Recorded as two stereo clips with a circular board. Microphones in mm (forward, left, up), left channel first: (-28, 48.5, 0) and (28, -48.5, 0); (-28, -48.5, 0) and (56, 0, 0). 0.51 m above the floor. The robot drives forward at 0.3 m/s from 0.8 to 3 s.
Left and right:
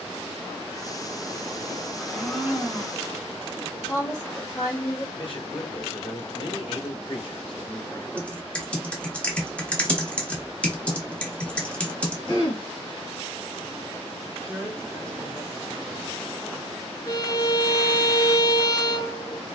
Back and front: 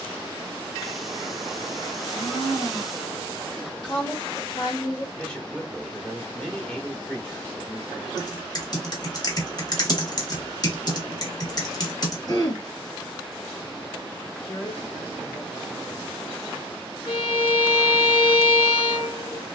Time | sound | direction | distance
1.9 | a blender | 150° right | 2 m
3.8 | a woman speaking | 175° left | 1.6 m
5.2 | a man speaking | 130° left | 1.4 m
8.2 | typing on a keyboard | 165° right | 1.0 m
12.3 | throat clearing | 160° left | 2.5 m
14.3 | a man speaking | 165° right | 1.7 m
17.1 | a violin | straight behind | 0.6 m